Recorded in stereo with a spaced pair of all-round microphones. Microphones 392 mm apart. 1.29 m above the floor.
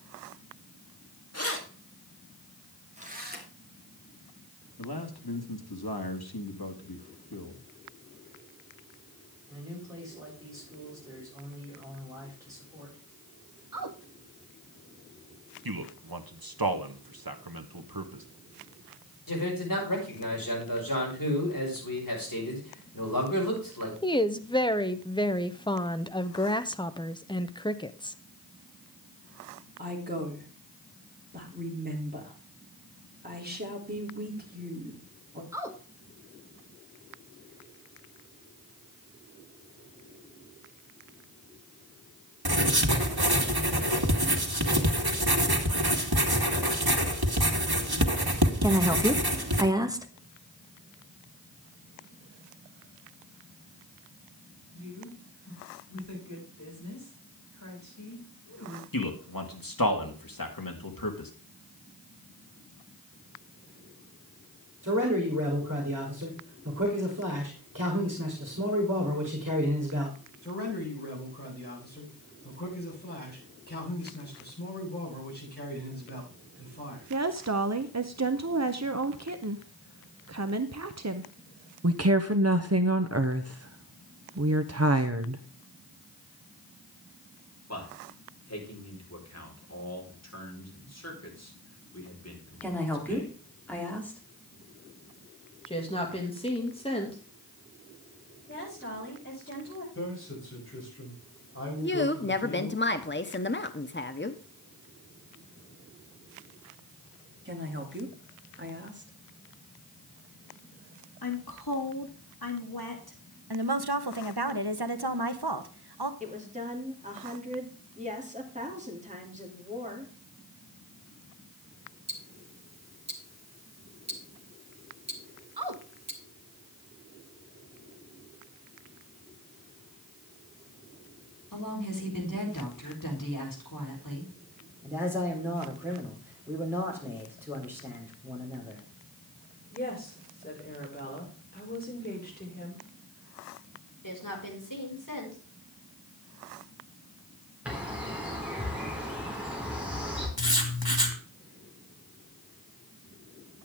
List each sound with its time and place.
1.3 s keys jangling: 40° left (ahead or behind), 1.7 m; by 3.5 s 30° right (ahead or behind), 2.5 m
4.8 s a man speaking: 80° left, 1.8 m
9.5 s a man speaking: 10° right (ahead or behind), 8.5 m
13.7 s a woman speaking: 55° right (ahead or behind), 0.8 m
15.7 s a man speaking: 70° right (ahead or behind), 1.3 m
19.3 s a man speaking: 65° left (ahead or behind), 5 m
24.0 s a woman speaking: 10° left (ahead or behind), 0.8 m
29.8 s a woman speaking: 25° right (ahead or behind), 3.5 m
35.5 s a woman speaking: 10° right (ahead or behind), 1.6 m
42.5 s writing: 75° right (ahead or behind), 1.9 m
48.6 s a woman speaking: 10° right (ahead or behind), 1.3 m
54.7 s a woman speaking: 45° left (ahead or behind), 7 m
58.9 s a man speaking: 60° left (ahead or behind), 1.8 m
64.8 s a man speaking: 40° right (ahead or behind), 3.5 m
70.4 s a man speaking: 25° left (ahead or behind), 8 m
77.1 s a woman speaking: 45° right (ahead or behind), 0.7 m
81.8 s a woman speaking: 40° right (ahead or behind), 0.6 m
87.7 s a man speaking: 45° left (ahead or behind), 4.5 m
92.6 s a woman speaking: 5° left (ahead or behind), 3.5 m
95.7 s a woman speaking: 15° left (ahead or behind), 2.0 m
98.5 s a woman speaking: 25° left (ahead or behind), 9 m
100.0 s a man speaking: 35° left (ahead or behind), 6.5 m
101.8 s a woman speaking: 30° left (ahead or behind), 0.8 m
107.5 s a woman speaking: 30° right (ahead or behind), 2.5 m
111.2 s a woman speaking: 75° left (ahead or behind), 2.5 m
113.5 s a woman speaking: 85° right, 1.1 m
116.2 s a woman speaking: 20° right (ahead or behind), 3 m
122.1 s ticking: 45° right (ahead or behind), 1.7 m
125.6 s a woman speaking: 75° right (ahead or behind), 1.1 m
131.5 s a woman speaking: 60° left (ahead or behind), 4 m
134.8 s a man speaking: 5° right (ahead or behind), 4 m
139.7 s a woman speaking: 25° left (ahead or behind), 5 m
144.0 s a woman speaking: 60° left (ahead or behind), 5 m
147.7 s a bird: 5° right (ahead or behind), 3.5 m
150.4 s writing: 70° left (ahead or behind), 2.0 m